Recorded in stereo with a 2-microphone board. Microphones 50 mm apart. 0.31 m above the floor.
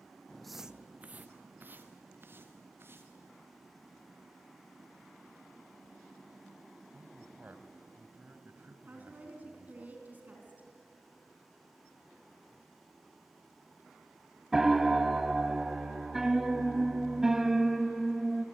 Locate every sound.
0.3 s footsteps: 20° left (ahead or behind), 0.6 m; by 3.3 s 50° right (ahead or behind), 3.5 m
6.9 s a man speaking: 35° right (ahead or behind), 2 m
8.9 s a woman speaking: 35° right (ahead or behind), 4 m
14.5 s a piano: 10° right (ahead or behind), 1.1 m